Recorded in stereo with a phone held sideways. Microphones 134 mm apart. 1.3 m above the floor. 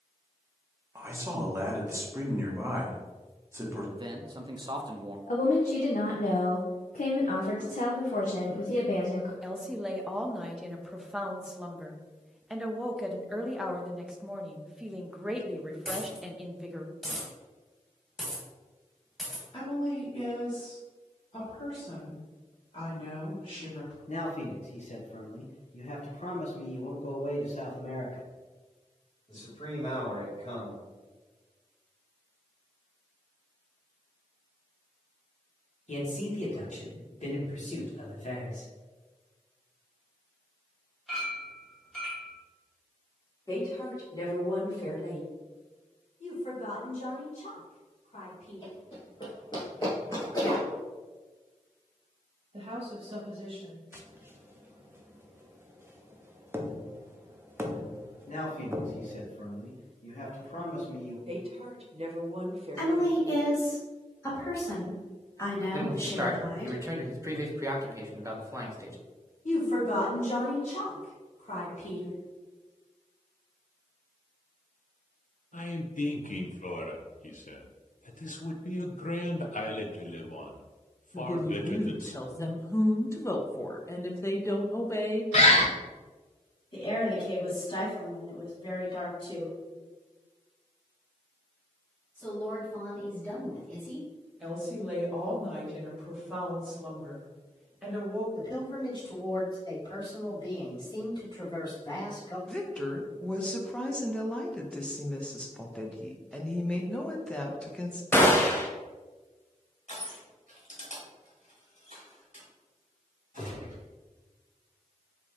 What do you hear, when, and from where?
0.9 s a man speaking: 20° right (ahead or behind), 1.1 m
4.0 s a man speaking: 35° right (ahead or behind), 0.6 m
5.3 s a woman speaking: 75° left (ahead or behind), 0.7 m
9.4 s a woman speaking: 5° right (ahead or behind), 0.6 m
15.8 s a dropped coin: centre (ahead or behind), 1.5 m
19.5 s a woman speaking: 40° left (ahead or behind), 1.4 m
24.1 s a man speaking: 60° left (ahead or behind), 0.7 m
29.3 s a man speaking: 50° left (ahead or behind), 2 m
35.9 s a man speaking: 60° left (ahead or behind), 1.5 m
41.1 s a clink: 5° left (ahead or behind), 2.0 m
43.5 s a woman speaking: 25° left (ahead or behind), 1.8 m
46.2 s a woman speaking: 55° left (ahead or behind), 1.8 m
48.6 s running footsteps: 40° left (ahead or behind), 2.0 m; by 50.6 s 20° left (ahead or behind), 1.3 m
52.5 s a woman speaking: 45° right (ahead or behind), 1.3 m
53.9 s tapping: 15° right (ahead or behind), 0.5 m
58.3 s a man speaking: 65° left (ahead or behind), 1.1 m
61.3 s a woman speaking: 50° right (ahead or behind), 0.8 m
62.8 s a woman speaking: 20° left (ahead or behind), 1.4 m
65.7 s a man speaking: 25° right (ahead or behind), 0.8 m
69.5 s a woman speaking: 60° left (ahead or behind), 1.3 m
75.5 s a man speaking: 70° left (ahead or behind), 0.6 m
81.1 s a woman speaking: 20° left (ahead or behind), 0.6 m
85.3 s a bird: 50° left (ahead or behind), 0.7 m
86.7 s a woman speaking: 35° left (ahead or behind), 2.0 m
92.2 s a woman speaking: 10° left (ahead or behind), 1.4 m
94.4 s a woman speaking: 5° right (ahead or behind), 1.6 m
98.3 s a woman speaking: 35° left (ahead or behind), 1.8 m
102.5 s a woman speaking: 10° left (ahead or behind), 0.6 m
108.1 s a gunshot: 15° left (ahead or behind), 0.6 m
109.9 s crushing: 60° left (ahead or behind), 1.6 m
113.3 s a gunshot: 80° left, 1.6 m